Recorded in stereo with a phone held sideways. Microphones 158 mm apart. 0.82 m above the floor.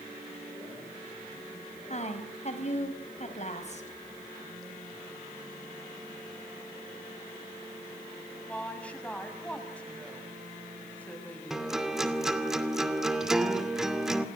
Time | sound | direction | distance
1.9 | a woman speaking | 45° left (ahead or behind) | 4.5 m
8.5 | a woman speaking | 10° left (ahead or behind) | 6.5 m
11.5 | a guitar | 5° right (ahead or behind) | 2.5 m